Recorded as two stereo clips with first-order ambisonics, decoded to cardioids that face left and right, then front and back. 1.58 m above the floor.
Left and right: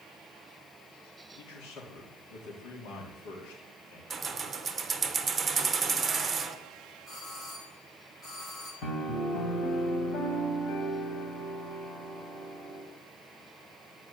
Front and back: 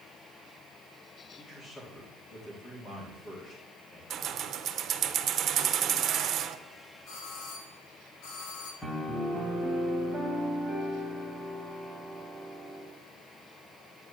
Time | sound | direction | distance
1.4 | a man speaking | 70° left | 3.5 m
4.1 | keys jangling | 150° right | 0.7 m
7.1 | a doorbell | 10° left | 6 m
8.8 | a piano | 80° left | 1.8 m